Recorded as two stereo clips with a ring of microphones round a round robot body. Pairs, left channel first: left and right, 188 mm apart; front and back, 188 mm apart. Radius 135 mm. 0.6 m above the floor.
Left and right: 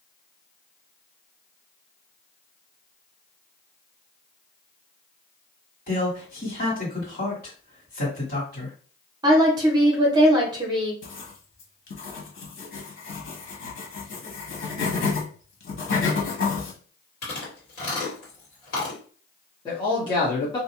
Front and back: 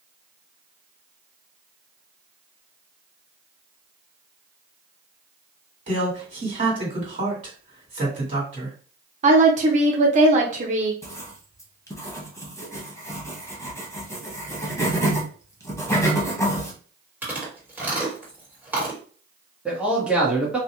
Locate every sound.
5.9 s a man speaking: 135° left, 2 m
9.2 s a woman speaking: 150° right, 0.8 m
11.0 s writing: 75° left, 1.1 m
17.2 s chewing: 100° left, 1.9 m
19.6 s a man speaking: 105° left, 1.1 m